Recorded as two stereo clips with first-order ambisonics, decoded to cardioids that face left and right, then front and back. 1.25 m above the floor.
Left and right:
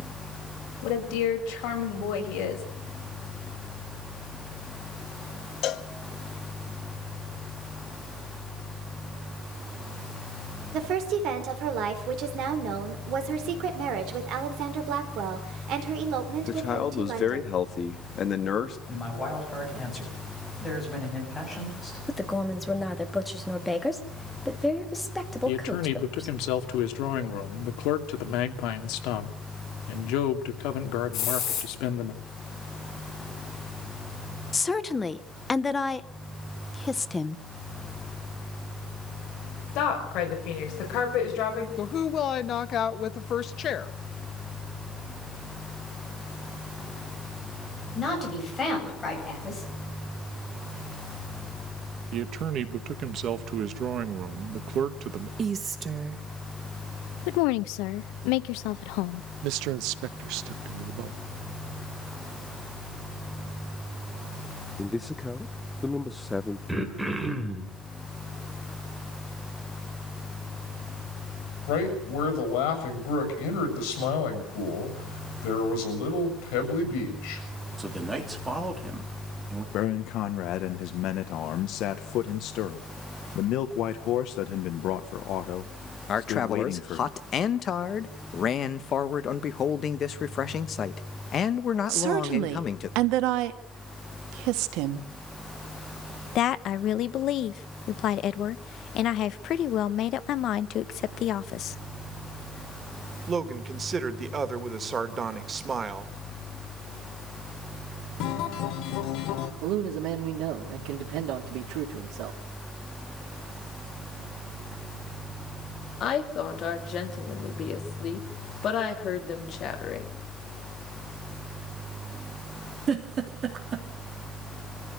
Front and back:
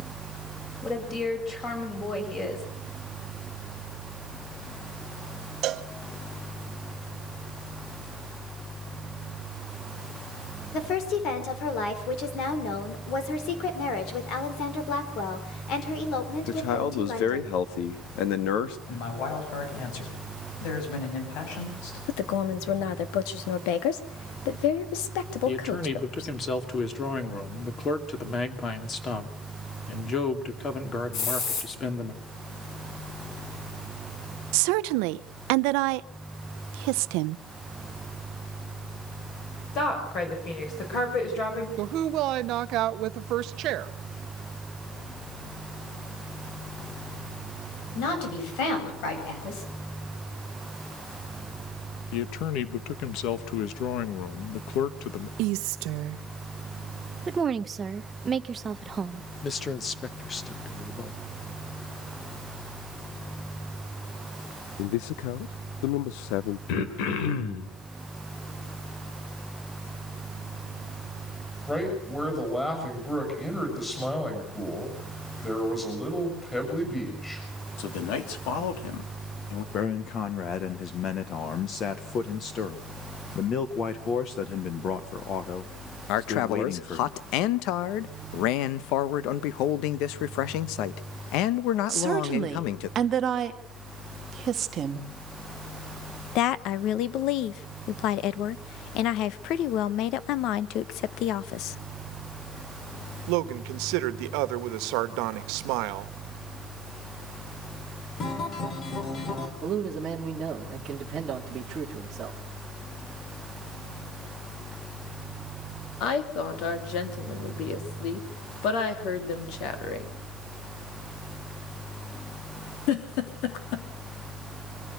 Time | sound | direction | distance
0.8 | a woman speaking | 65° left | 6 m
5.6 | a cowbell | 135° left | 1.2 m
10.7 | a woman speaking | 45° right | 4.5 m
16.4 | a man speaking | 30° left | 1.7 m
18.9 | a man speaking | 15° left | 6.5 m
22.1 | a woman speaking | 5° left | 2 m
25.4 | a man speaking | 65° left | 2.5 m
31.1 | a hiss | 40° left | 4.5 m
34.5 | a woman speaking | 165° left | 0.7 m
39.8 | a woman speaking | 50° left | 5 m
41.8 | a woman speaking | 140° left | 1.1 m
48.0 | a woman speaking | 20° left | 8.5 m
52.1 | a man speaking | 35° right | 1.2 m
55.4 | a woman speaking | 155° right | 1.1 m
57.3 | a woman speaking | 110° left | 0.7 m
59.4 | a man speaking | 65° right | 1.1 m
64.8 | a man speaking | 10° left | 0.5 m
66.7 | throat clearing | 5° right | 2 m
71.7 | a man speaking | 80° left | 7 m
77.8 | a man speaking | 5° right | 3 m
79.7 | a man speaking | 50° left | 1.1 m
86.1 | a man speaking | 30° left | 0.8 m
91.9 | a woman speaking | 120° right | 1.7 m
96.3 | a woman speaking | 40° left | 0.9 m
103.3 | a man speaking | 160° right | 1.7 m
108.2 | a guitar | 60° left | 2 m
109.6 | a man speaking | 110° right | 2.5 m
116.0 | a woman speaking | 35° left | 2.5 m
122.9 | a giggle | 25° right | 3 m